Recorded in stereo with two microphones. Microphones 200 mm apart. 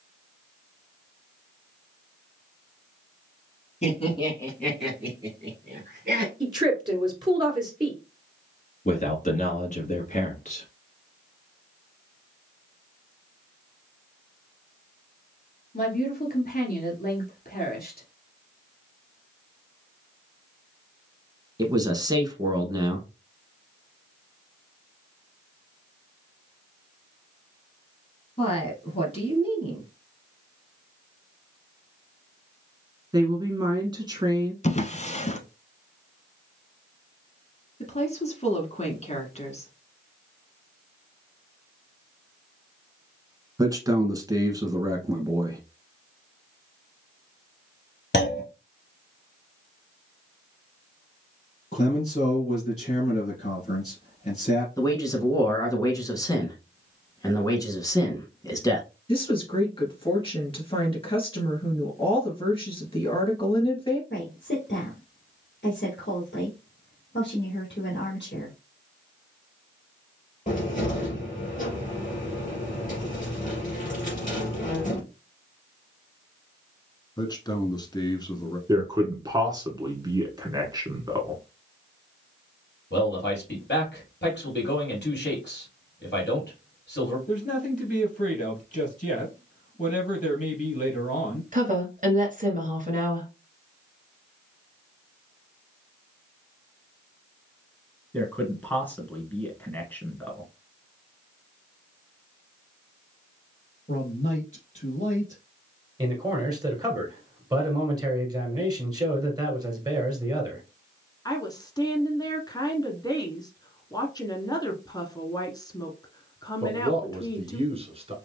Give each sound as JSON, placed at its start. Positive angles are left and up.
{"t": 3.8, "sound": "laughter", "side_deg": 35, "distance_m": 2.0}
{"t": 6.4, "sound": "a woman speaking", "side_deg": -20, "distance_m": 1.9}
{"t": 8.8, "sound": "a man speaking", "side_deg": 40, "distance_m": 2.0}
{"t": 15.7, "sound": "a woman speaking", "side_deg": 50, "distance_m": 3.0}
{"t": 21.6, "sound": "a man speaking", "side_deg": -20, "distance_m": 1.1}
{"t": 28.4, "sound": "a woman speaking", "side_deg": 30, "distance_m": 2.5}
{"t": 33.1, "sound": "a woman speaking", "side_deg": -20, "distance_m": 1.3}
{"t": 34.6, "sound": "a drawer", "side_deg": 35, "distance_m": 0.6}
{"t": 37.8, "sound": "a woman speaking", "side_deg": 35, "distance_m": 1.7}
{"t": 43.6, "sound": "a man speaking", "side_deg": -20, "distance_m": 1.2}
{"t": 48.1, "sound": "a clunk", "side_deg": 60, "distance_m": 1.2}
{"t": 51.7, "sound": "a man speaking", "side_deg": 35, "distance_m": 3.0}
{"t": 54.8, "sound": "a man speaking", "side_deg": 15, "distance_m": 1.2}
{"t": 59.1, "sound": "a woman speaking", "side_deg": 25, "distance_m": 2.5}
{"t": 64.1, "sound": "a woman speaking", "side_deg": 60, "distance_m": 2.5}
{"t": 70.5, "sound": "a cupboard door", "side_deg": 40, "distance_m": 3.0}
{"t": 77.2, "sound": "a man speaking", "side_deg": 20, "distance_m": 1.1}
{"t": 78.7, "sound": "a man speaking", "side_deg": -20, "distance_m": 1.6}
{"t": 82.9, "sound": "a man speaking", "side_deg": 60, "distance_m": 3.5}
{"t": 87.3, "sound": "a man speaking", "side_deg": 40, "distance_m": 3.0}
{"t": 91.5, "sound": "a woman speaking", "side_deg": -40, "distance_m": 1.7}
{"t": 98.1, "sound": "a man speaking", "side_deg": 10, "distance_m": 1.8}
{"t": 103.9, "sound": "a man speaking", "side_deg": 40, "distance_m": 3.5}
{"t": 106.0, "sound": "a man speaking", "side_deg": -20, "distance_m": 1.9}
{"t": 111.2, "sound": "a woman speaking", "side_deg": 20, "distance_m": 1.2}
{"t": 116.6, "sound": "a man speaking", "side_deg": -30, "distance_m": 1.4}